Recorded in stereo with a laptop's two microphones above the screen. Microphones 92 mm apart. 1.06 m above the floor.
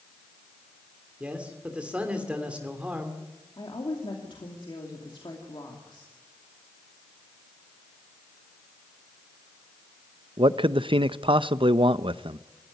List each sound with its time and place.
1.2 s a man speaking: 15° right (ahead or behind), 2.5 m
3.6 s a woman speaking: 60° left (ahead or behind), 2.5 m
10.4 s a man speaking: 70° right (ahead or behind), 0.7 m